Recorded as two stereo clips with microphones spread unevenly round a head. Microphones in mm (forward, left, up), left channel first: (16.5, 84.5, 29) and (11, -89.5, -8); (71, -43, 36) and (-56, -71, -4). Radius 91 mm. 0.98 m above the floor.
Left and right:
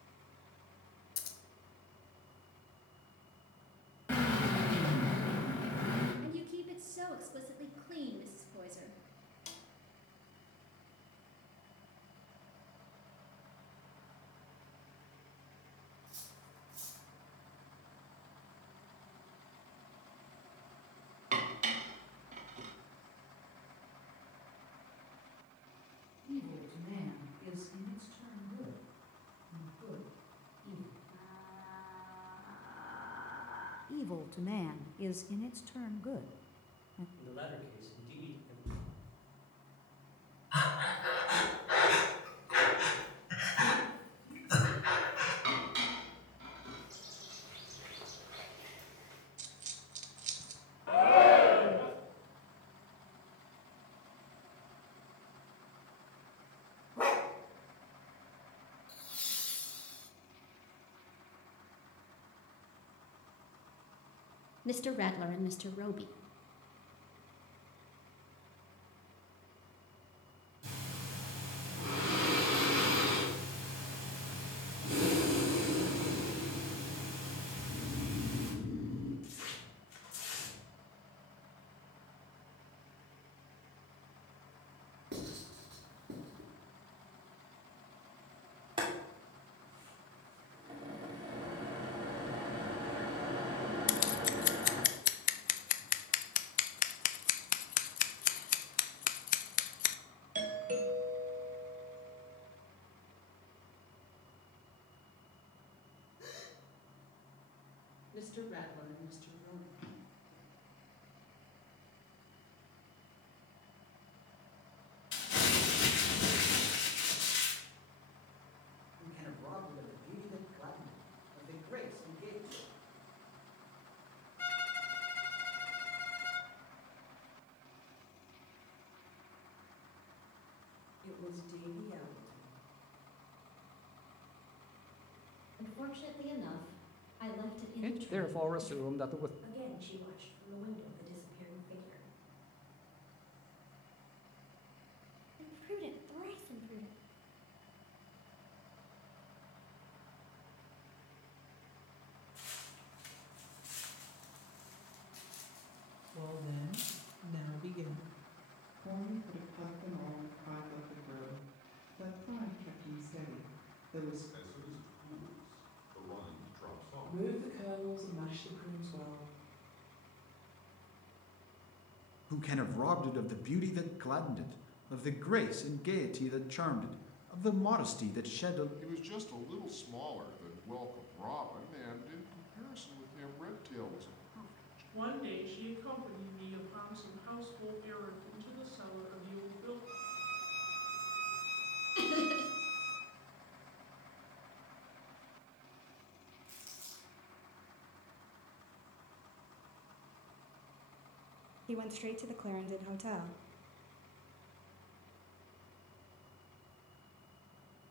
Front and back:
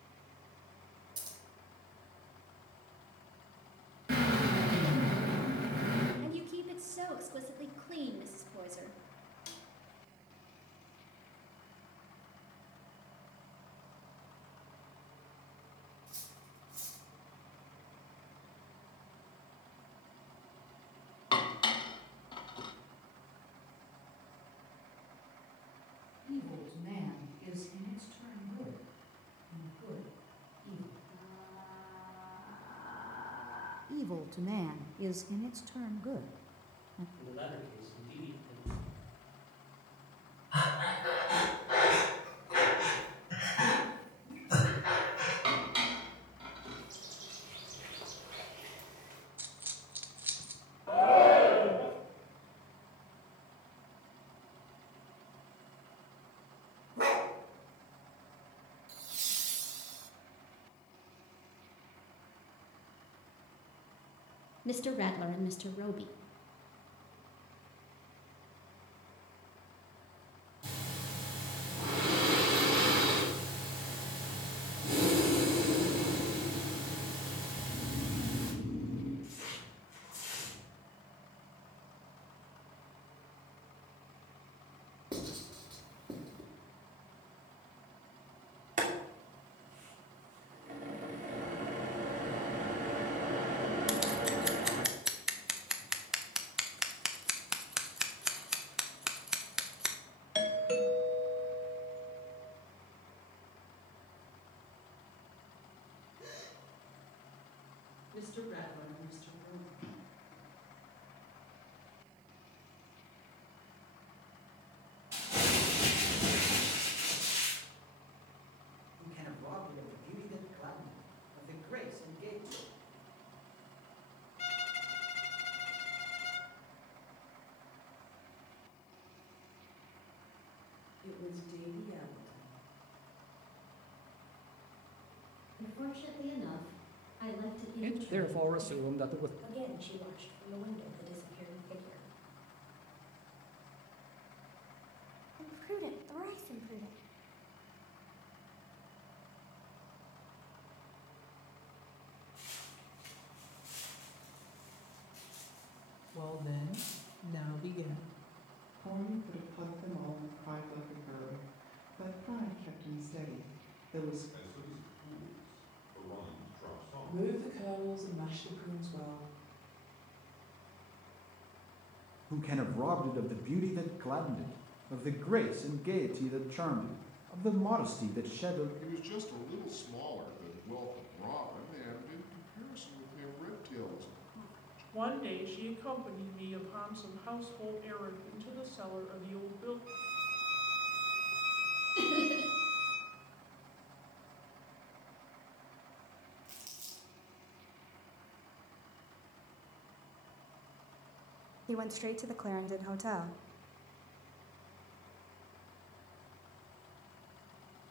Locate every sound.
1.2 s scissors: 130° left, 1.2 m
4.1 s a drill: 165° left, 2.5 m
6.2 s a woman speaking: 140° right, 1.5 m
9.5 s a snare drum: 35° left, 1.7 m
16.1 s cutlery clinking: 145° right, 6 m
21.3 s dishes clattering: 40° right, 0.7 m
26.2 s a woman speaking: 170° right, 4 m
31.1 s frying: 85° left, 3.5 m
33.9 s a woman speaking: 175° left, 0.5 m
37.2 s a man speaking: 60° left, 4.5 m
38.7 s writing: 100° right, 2 m
40.5 s breathing: 75° left, 4 m
45.4 s dishes clattering: 120° right, 3 m
46.8 s a bird: 165° right, 2.5 m
49.4 s a dropped coin: 75° right, 0.8 m
50.9 s a shout: 85° left, 0.8 m
57.0 s a dog barking: 165° left, 1.7 m
58.9 s laughter: 175° left, 0.8 m
64.7 s a woman speaking: 45° left, 0.7 m
70.6 s breathing: 115° right, 5.5 m
77.5 s snoring: 105° left, 3 m
79.2 s tearing paper: 90° left, 3.5 m
85.1 s writing: 120° right, 2.5 m
88.8 s boiling: 155° right, 2.5 m
93.9 s scissors: 125° left, 0.5 m
100.3 s a doorbell: 85° right, 2 m
106.2 s a gasp: 110° left, 3 m
108.1 s a woman speaking: 45° left, 3.5 m
109.8 s a drawer: 75° left, 3.5 m
115.1 s crumpling: 120° left, 2.5 m
119.0 s a man speaking: 170° right, 3.5 m
122.5 s a microwave: 110° right, 4 m
124.4 s a violin: straight ahead, 0.7 m
131.0 s a woman speaking: 55° left, 3.5 m
135.6 s a woman speaking: 40° left, 4 m
137.8 s a man speaking: 175° right, 0.7 m
139.4 s a woman speaking: 125° right, 3.5 m
145.4 s a woman speaking: 125° right, 1.1 m
152.3 s footsteps: 80° left, 4 m; by 157.1 s 60° left, 1.4 m
156.1 s a woman speaking: 50° right, 1.5 m
158.8 s a woman speaking: 145° right, 2 m
164.3 s a man speaking: 65° left, 4.5 m
167.1 s a woman speaking: 170° right, 3 m
172.3 s a man speaking: 120° left, 0.9 m
178.8 s a man speaking: 5° right, 1.7 m
184.9 s a woman speaking: 95° right, 2.5 m
189.9 s a violin: 145° right, 2.5 m
191.9 s laughter: 80° left, 1.7 m
196.4 s crumpling: 165° right, 3 m
201.7 s a woman speaking: 125° right, 0.7 m